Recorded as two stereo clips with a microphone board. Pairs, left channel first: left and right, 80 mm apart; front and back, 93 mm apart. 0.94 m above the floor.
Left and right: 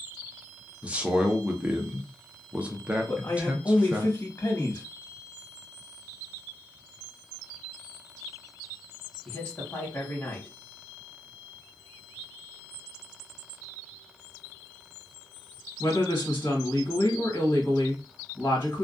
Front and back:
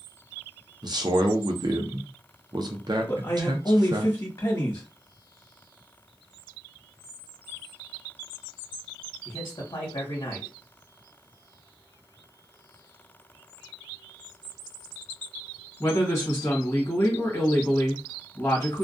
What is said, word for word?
The soil within was of that but intense I have only fat. fifty pennies. He hits the pipe every night. Whether this was done legally or illegally, logically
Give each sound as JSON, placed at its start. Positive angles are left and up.
{"t": 0.8, "sound": "a man speaking", "azimuth_deg": -160, "distance_m": 0.6}
{"t": 3.1, "sound": "a man speaking", "azimuth_deg": 50, "distance_m": 1.3}
{"t": 9.2, "sound": "a man speaking", "azimuth_deg": 30, "distance_m": 1.0}
{"t": 15.8, "sound": "a woman speaking", "azimuth_deg": 50, "distance_m": 1.3}